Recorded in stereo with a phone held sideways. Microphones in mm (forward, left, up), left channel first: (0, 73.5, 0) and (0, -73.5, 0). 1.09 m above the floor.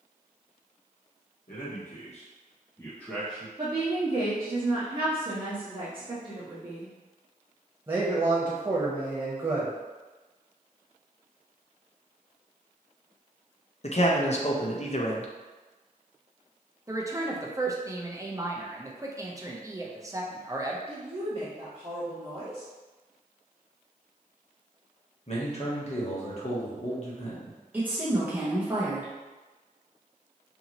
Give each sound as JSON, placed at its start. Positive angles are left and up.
{"t": 1.5, "sound": "a man speaking", "side_deg": 65, "distance_m": 1.1}
{"t": 3.6, "sound": "a woman speaking", "side_deg": -30, "distance_m": 0.7}
{"t": 7.9, "sound": "a man speaking", "side_deg": -20, "distance_m": 0.7}
{"t": 13.8, "sound": "a man speaking", "side_deg": 45, "distance_m": 0.5}
{"t": 16.9, "sound": "a woman speaking", "side_deg": -20, "distance_m": 0.5}
{"t": 20.9, "sound": "a woman speaking", "side_deg": -45, "distance_m": 0.9}
{"t": 25.3, "sound": "a man speaking", "side_deg": 50, "distance_m": 0.9}
{"t": 27.7, "sound": "a woman speaking", "side_deg": -10, "distance_m": 0.8}